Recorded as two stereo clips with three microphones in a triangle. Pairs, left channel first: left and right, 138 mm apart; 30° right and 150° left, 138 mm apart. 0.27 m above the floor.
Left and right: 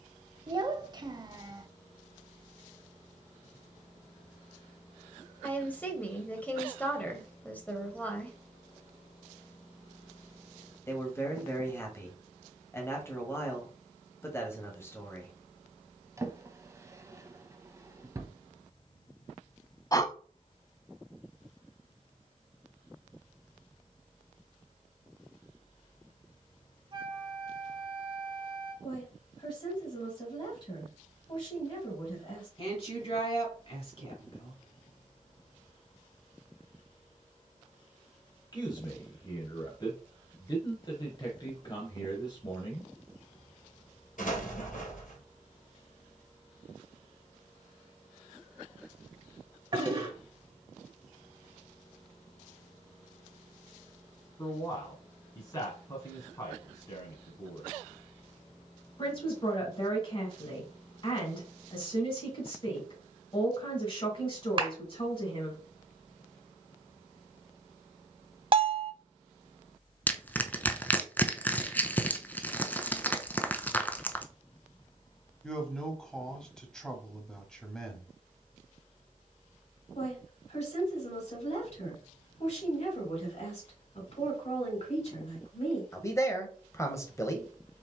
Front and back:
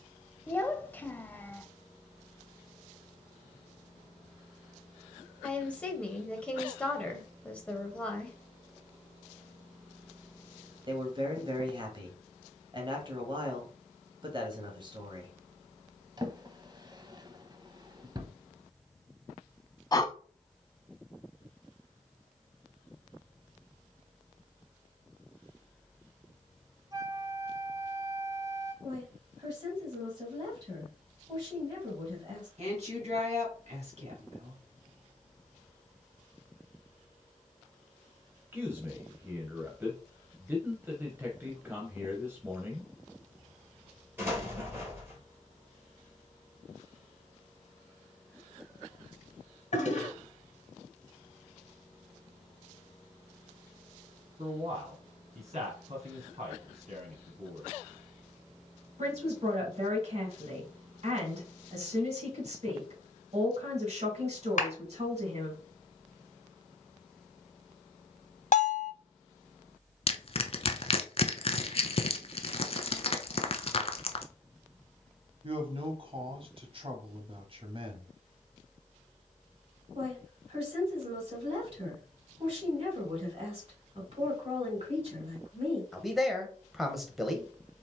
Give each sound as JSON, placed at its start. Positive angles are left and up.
{"t": 0.5, "sound": "a child speaking", "azimuth_deg": -95, "distance_m": 0.5}
{"t": 5.4, "sound": "a woman speaking", "azimuth_deg": 35, "distance_m": 0.9}
{"t": 10.9, "sound": "a man speaking", "azimuth_deg": 145, "distance_m": 1.3}
{"t": 16.2, "sound": "a drawer", "azimuth_deg": -155, "distance_m": 0.6}
{"t": 19.9, "sound": "breathing", "azimuth_deg": 30, "distance_m": 0.6}
{"t": 26.9, "sound": "a flute", "azimuth_deg": -145, "distance_m": 0.6}
{"t": 28.8, "sound": "a woman speaking", "azimuth_deg": 110, "distance_m": 1.8}
{"t": 32.6, "sound": "a woman speaking", "azimuth_deg": 125, "distance_m": 3.0}
{"t": 38.5, "sound": "a man speaking", "azimuth_deg": 95, "distance_m": 1.0}
{"t": 44.2, "sound": "an explosion", "azimuth_deg": 75, "distance_m": 2.0}
{"t": 49.7, "sound": "a toilet flushing", "azimuth_deg": -45, "distance_m": 2.0}
{"t": 54.4, "sound": "a man speaking", "azimuth_deg": 145, "distance_m": 2.5}
{"t": 59.0, "sound": "a man speaking", "azimuth_deg": 130, "distance_m": 2.5}
{"t": 64.6, "sound": "a clap", "azimuth_deg": -45, "distance_m": 2.0}
{"t": 68.5, "sound": "a bell", "azimuth_deg": -45, "distance_m": 0.6}
{"t": 70.1, "sound": "crushing", "azimuth_deg": 10, "distance_m": 0.5}
{"t": 75.4, "sound": "a man speaking", "azimuth_deg": 170, "distance_m": 1.2}
{"t": 80.0, "sound": "a woman speaking", "azimuth_deg": 115, "distance_m": 3.0}
{"t": 85.9, "sound": "a man speaking", "azimuth_deg": 65, "distance_m": 1.0}